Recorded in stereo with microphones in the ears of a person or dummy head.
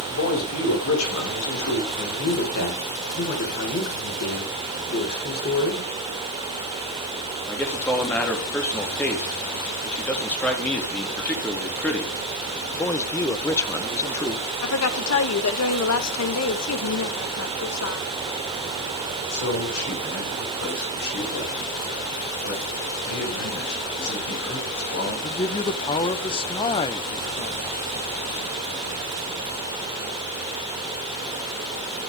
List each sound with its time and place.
0.1 s a man speaking: 80° left, 7.5 m
1.9 s a man speaking: 55° left (ahead or behind), 5 m
7.5 s a man speaking: 5° left (ahead or behind), 2.5 m
12.7 s a man speaking: 10° left (ahead or behind), 1.0 m
14.6 s a woman speaking: 80° left, 1.7 m
19.3 s a man speaking: 75° left (ahead or behind), 8 m
25.2 s a man speaking: 30° left (ahead or behind), 0.8 m